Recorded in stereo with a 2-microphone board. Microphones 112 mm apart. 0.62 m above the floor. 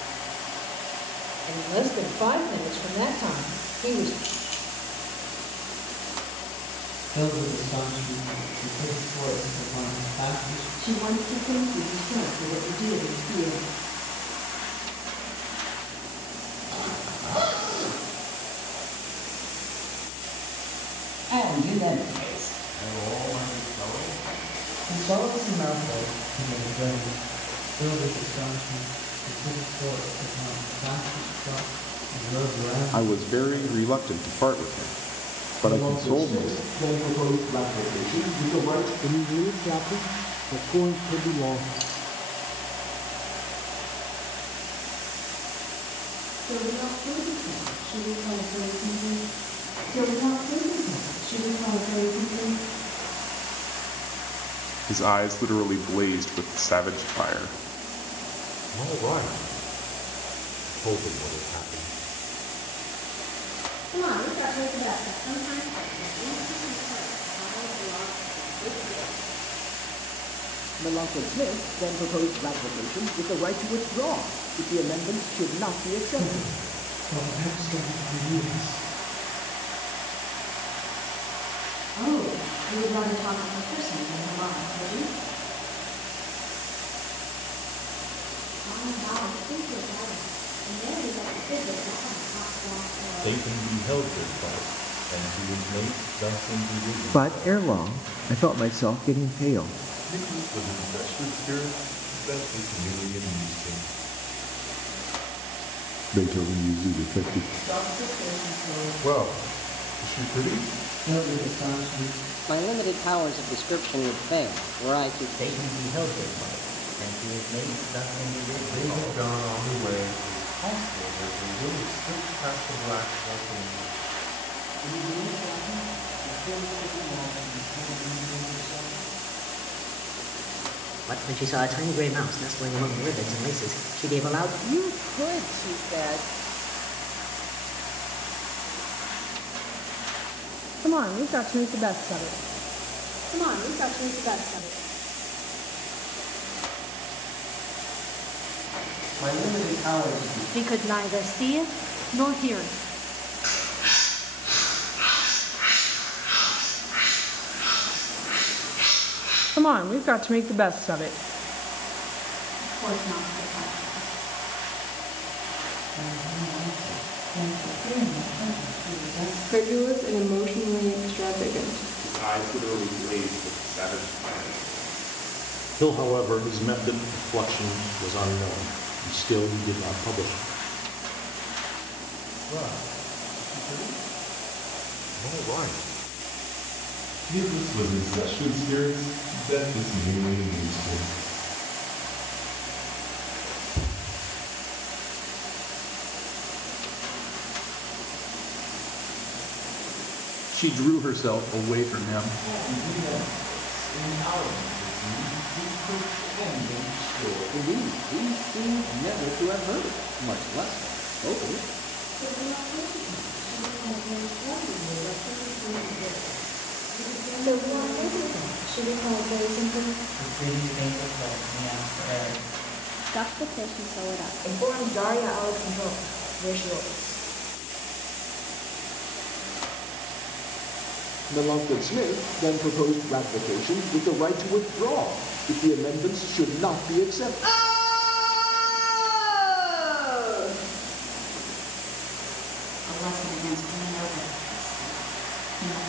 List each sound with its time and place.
1.5 s a woman speaking: 65° right (ahead or behind), 2.5 m
4.2 s a camera shutter: 75° left (ahead or behind), 3.5 m
7.2 s a man speaking: 80° left, 5.5 m
10.8 s a woman speaking: 45° right (ahead or behind), 7 m
16.7 s a zipper: 50° right (ahead or behind), 3 m
21.3 s a man speaking: 65° right (ahead or behind), 4 m
22.6 s a man speaking: 50° left (ahead or behind), 4 m
24.9 s a man speaking: 25° right (ahead or behind), 4 m
27.8 s a man speaking: 70° right (ahead or behind), 9 m
32.9 s a man speaking: 40° left (ahead or behind), 1.0 m
35.6 s a man speaking: 40° left (ahead or behind), 6 m
39.0 s a man speaking: 40° left (ahead or behind), 1.1 m
41.8 s a dropped coin: 65° right (ahead or behind), 1.3 m
46.5 s a woman speaking: 45° right (ahead or behind), 7 m
49.9 s a woman speaking: 45° left (ahead or behind), 5.5 m
54.9 s a man speaking: 35° left (ahead or behind), 0.9 m
58.7 s a man speaking: 65° left (ahead or behind), 2 m
63.9 s a woman speaking: 65° left (ahead or behind), 8 m
65.2 s a woman speaking: 15° right (ahead or behind), 9.5 m
70.8 s a man speaking: 15° left (ahead or behind), 1.1 m
76.2 s a man speaking: 15° right (ahead or behind), 10 m
82.0 s a woman speaking: 40° right (ahead or behind), 5.5 m
88.6 s a woman speaking: 65° right (ahead or behind), 9.5 m
93.2 s a man speaking: 60° left (ahead or behind), 2.5 m
97.1 s a man speaking: 25° left (ahead or behind), 0.5 m
100.1 s a man speaking: 15° right (ahead or behind), 2.5 m
106.1 s a man speaking: 15° right (ahead or behind), 0.9 m
107.5 s a woman speaking: 70° right (ahead or behind), 9.5 m
109.0 s a man speaking: 35° left (ahead or behind), 2.5 m
111.1 s a man speaking: 75° right (ahead or behind), 5 m
112.5 s a man speaking: 50° left (ahead or behind), 0.8 m
115.4 s a man speaking: 20° right (ahead or behind), 3 m
118.6 s a man speaking: 35° right (ahead or behind), 2.5 m
124.8 s a man speaking: 40° left (ahead or behind), 7.5 m
131.1 s a man speaking: 5° right (ahead or behind), 2 m
134.6 s a woman speaking: 25° right (ahead or behind), 0.8 m
140.8 s a woman speaking: 30° right (ahead or behind), 0.6 m
143.3 s a woman speaking: 50° right (ahead or behind), 2.0 m
149.2 s a man speaking: 20° right (ahead or behind), 5 m
150.5 s a woman speaking: centre (ahead or behind), 1.1 m
153.4 s a bird: 20° left (ahead or behind), 4.5 m
159.6 s a woman speaking: 10° right (ahead or behind), 0.6 m
162.6 s a woman speaking: 10° right (ahead or behind), 6.5 m
165.9 s a woman speaking: 55° right (ahead or behind), 4.5 m
169.5 s a woman speaking: 5° left (ahead or behind), 1.8 m
172.0 s a man speaking: 10° right (ahead or behind), 9.5 m
175.8 s a man speaking: 40° left (ahead or behind), 1.9 m
182.5 s a man speaking: 35° left (ahead or behind), 2.5 m
185.2 s a man speaking: 55° left (ahead or behind), 1.5 m
187.3 s a man speaking: 65° right (ahead or behind), 6.5 m
193.8 s a thud: 60° right (ahead or behind), 7 m
200.5 s a man speaking: 30° left (ahead or behind), 1.5 m
202.4 s a man speaking: 70° right (ahead or behind), 8 m
207.5 s a man speaking: 40° right (ahead or behind), 1.5 m
212.2 s a woman speaking: 85° left, 6 m
214.4 s a woman speaking: 40° left (ahead or behind), 7.5 m
217.4 s a woman speaking: 70° right (ahead or behind), 3 m
220.2 s a man speaking: 30° left (ahead or behind), 4 m
223.1 s a woman speaking: 5° left (ahead or behind), 0.9 m
224.4 s a woman speaking: 15° left (ahead or behind), 3 m
231.3 s a man speaking: 40° left (ahead or behind), 1.7 m
237.4 s a scream: 25° left (ahead or behind), 1.9 m
242.9 s a woman speaking: 5° left (ahead or behind), 5.5 m